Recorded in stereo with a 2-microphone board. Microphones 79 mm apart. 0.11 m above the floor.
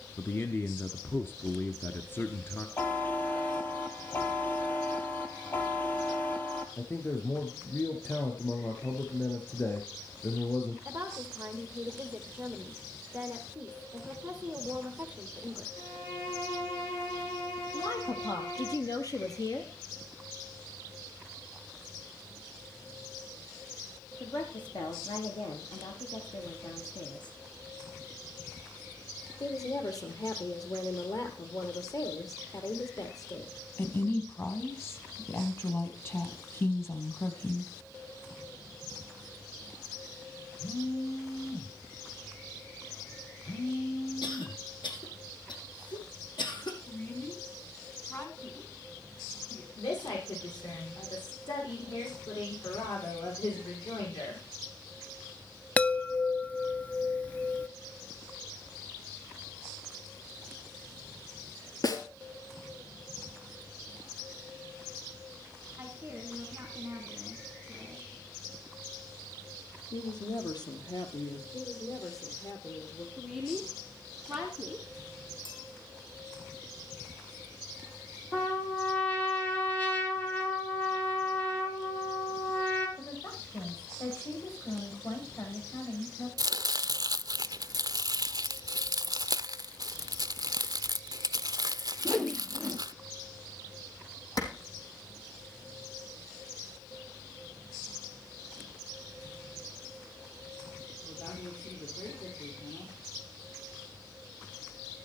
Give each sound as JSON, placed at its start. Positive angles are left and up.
{"t": 0.2, "sound": "a man speaking", "side_deg": 30, "distance_m": 1.2}
{"t": 2.8, "sound": "a buzzer", "side_deg": 30, "distance_m": 1.5}
{"t": 6.8, "sound": "a man speaking", "side_deg": 30, "distance_m": 4.5}
{"t": 10.8, "sound": "a woman speaking", "side_deg": -10, "distance_m": 3.0}
{"t": 15.8, "sound": "a violin", "side_deg": 80, "distance_m": 9.5}
{"t": 17.7, "sound": "a woman speaking", "side_deg": 55, "distance_m": 3.0}
{"t": 24.2, "sound": "a woman speaking", "side_deg": 80, "distance_m": 6.5}
{"t": 29.4, "sound": "a woman speaking", "side_deg": 50, "distance_m": 3.5}
{"t": 33.8, "sound": "a woman speaking", "side_deg": 35, "distance_m": 3.0}
{"t": 40.6, "sound": "a phone buzzing", "side_deg": 40, "distance_m": 2.5}
{"t": 44.2, "sound": "a cough", "side_deg": 75, "distance_m": 5.0}
{"t": 46.9, "sound": "a woman speaking", "side_deg": 35, "distance_m": 5.0}
{"t": 49.8, "sound": "a woman speaking", "side_deg": 65, "distance_m": 8.0}
{"t": 55.8, "sound": "a chime", "side_deg": 20, "distance_m": 0.6}
{"t": 61.8, "sound": "a snare drum", "side_deg": 55, "distance_m": 2.5}
{"t": 65.8, "sound": "a woman speaking", "side_deg": -25, "distance_m": 3.5}
{"t": 69.9, "sound": "a woman speaking", "side_deg": 65, "distance_m": 2.5}
{"t": 71.5, "sound": "a woman speaking", "side_deg": 50, "distance_m": 3.0}
{"t": 73.2, "sound": "a woman speaking", "side_deg": 0, "distance_m": 3.0}
{"t": 75.5, "sound": "a bell", "side_deg": 75, "distance_m": 6.5}
{"t": 78.3, "sound": "a trumpet", "side_deg": 20, "distance_m": 3.0}
{"t": 83.0, "sound": "a woman speaking", "side_deg": 50, "distance_m": 8.0}
{"t": 86.4, "sound": "chopping", "side_deg": -55, "distance_m": 0.5}
{"t": 92.0, "sound": "a whoosh", "side_deg": 5, "distance_m": 0.8}
{"t": 94.4, "sound": "a clap", "side_deg": 55, "distance_m": 5.0}
{"t": 101.0, "sound": "a woman speaking", "side_deg": 60, "distance_m": 4.5}